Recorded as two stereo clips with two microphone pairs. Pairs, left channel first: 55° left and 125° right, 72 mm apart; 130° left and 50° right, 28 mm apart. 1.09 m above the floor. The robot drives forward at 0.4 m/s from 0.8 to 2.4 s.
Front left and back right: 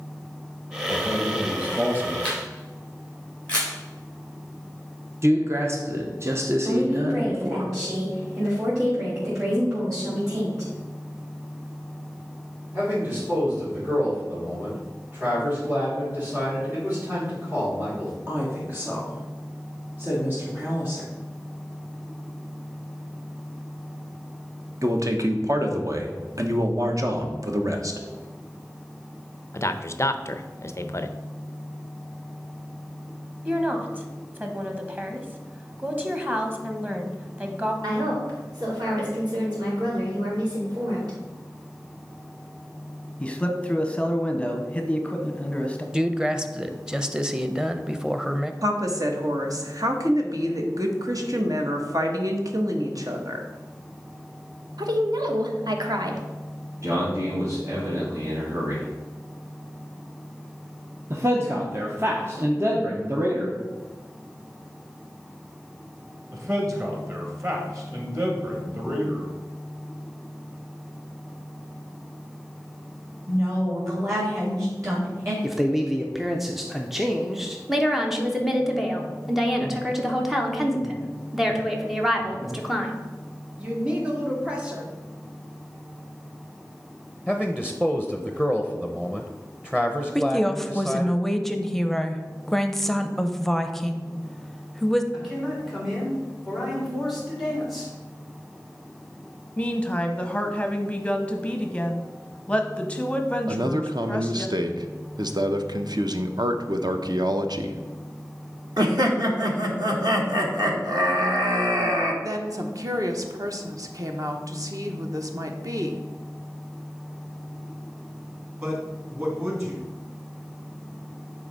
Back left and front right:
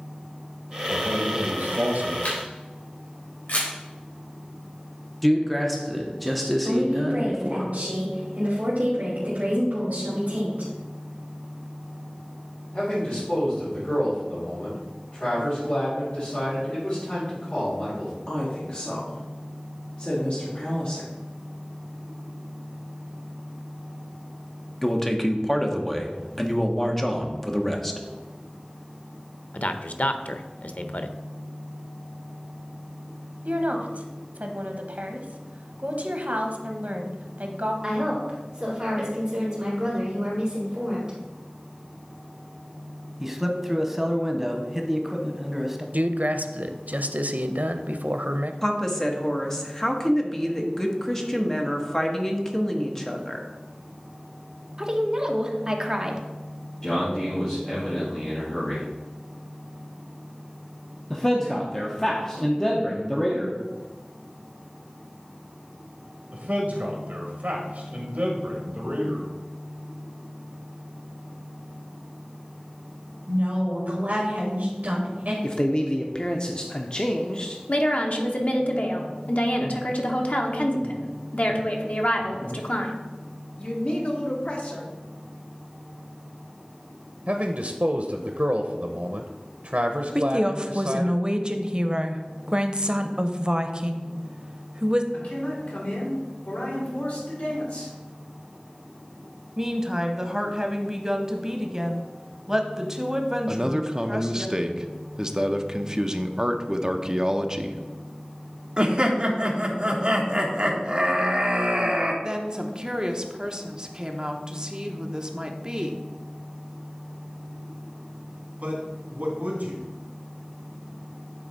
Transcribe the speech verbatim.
Jude grasped it just as he had done. Pray that at shade, and before daybreak the brazen bulls shall be tamed. Having disposed of the girl for the moment, Travers Gladwin decided it was time to call Michael. I think so, said Mister Palliser. It will take you part of the way, and you will march on for the rest. A doctor's doctor, as they put it. You're not, said one of the pairs. Go to your house and learn that God... I hope, so far as concerns my brother, you are misinformed. He slipped through a cellar window, hid the equipment under a stone. Jude grasped it, just as he had done before her marriage. Papa, said Horace, how can it be that good Christian men are fighting and killing each other? How do you know? I cried. John Dean was evidently in a hurry. The feds got there fast and dead-ringed the raider. The feds got there fast and dead-ringed the raider. No, the lad hadn't done it. If they leave the appearances unchanged... Later on, she was admitted to bail, and Diana took her to the hotel in Kensington, there to wait for the arrival of Mister Klein. You need a little presser. Having disposed of the girl for the moment, Travers Frithiof was a Norwegian hero, grandson of Viking, who was... I cannot come in, for I am forced to dance. Meantime, the heart having begun to beat again, let the two adventurers... Another common mistake is that of confusing art with archaeology. Then some curious persons came out to see who this might be. But what would you?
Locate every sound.
0.9 s a man speaking: 45° right, 1.5 m; by 2.1 s 65° right, 1.2 m
2.2 s a camera shutter: 125° left, 3.5 m
5.2 s a man speaking: 145° right, 0.8 m
6.7 s a woman speaking: 85° right, 2.5 m
12.7 s a man speaking: 165° left, 3 m
18.3 s a woman speaking: 175° left, 2 m
24.8 s a man speaking: 155° right, 1.0 m
29.5 s a man speaking: 105° left, 0.6 m
33.5 s a woman speaking: 65° right, 1.1 m
37.8 s a woman speaking: 120° right, 3.5 m
43.2 s a man speaking: 10° left, 0.8 m
45.9 s a man speaking: 45° right, 0.5 m
48.6 s a woman speaking: 160° right, 1.0 m
54.8 s a woman speaking: 120° right, 1.0 m
56.8 s a man speaking: 170° right, 1.9 m
61.1 s a man speaking: 165° right, 0.9 m
66.3 s a man speaking: 85° right, 2 m
73.3 s a woman speaking: 85° right, 1.9 m
75.4 s a man speaking: 150° left, 0.6 m
77.7 s a woman speaking: 150° left, 1.1 m
83.6 s a woman speaking: 160° left, 1.8 m
87.3 s a man speaking: 50° right, 0.5 m
90.2 s a woman speaking: 30° right, 0.6 m
95.1 s a man speaking: 145° left, 3.5 m
99.6 s a woman speaking: straight ahead, 0.7 m
103.5 s a man speaking: 120° right, 0.6 m
108.8 s laughter: 110° right, 1.3 m
112.2 s a woman speaking: 115° right, 0.8 m
118.6 s a man speaking: 70° right, 2 m